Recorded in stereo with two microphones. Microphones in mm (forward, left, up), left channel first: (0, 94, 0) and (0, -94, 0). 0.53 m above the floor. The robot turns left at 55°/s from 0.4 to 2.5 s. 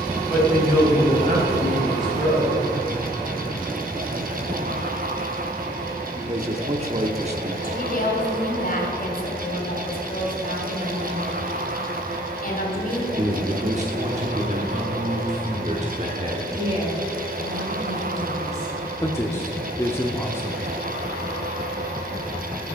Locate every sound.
0.2 s a woman speaking: straight ahead, 3.5 m; by 2.5 s 115° right, 3.5 m
6.1 s a man speaking: 35° right (ahead or behind), 0.9 m
7.6 s a woman speaking: 50° left (ahead or behind), 2 m
13.2 s a man speaking: 35° right (ahead or behind), 1.3 m
16.5 s a woman speaking: 20° right (ahead or behind), 3.5 m
19.0 s a man speaking: 15° left (ahead or behind), 0.7 m